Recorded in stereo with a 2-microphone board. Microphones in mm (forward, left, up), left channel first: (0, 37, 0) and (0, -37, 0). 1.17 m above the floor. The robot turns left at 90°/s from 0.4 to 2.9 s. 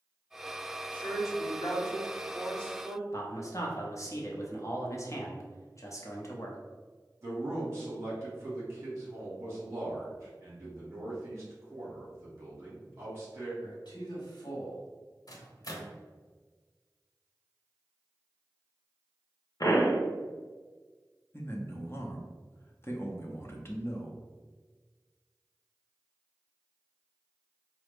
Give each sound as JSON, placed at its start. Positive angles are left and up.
{"t": 0.9, "sound": "a woman speaking", "azimuth_deg": 170, "distance_m": 2.0}
{"t": 3.1, "sound": "a man speaking", "side_deg": 45, "distance_m": 0.8}
{"t": 7.2, "sound": "a man speaking", "side_deg": -35, "distance_m": 1.9}
{"t": 13.6, "sound": "a man speaking", "side_deg": 70, "distance_m": 1.2}
{"t": 15.3, "sound": "a microwave", "side_deg": 55, "distance_m": 0.8}
{"t": 19.6, "sound": "a pop", "side_deg": 55, "distance_m": 0.7}
{"t": 21.3, "sound": "a man speaking", "side_deg": 35, "distance_m": 0.6}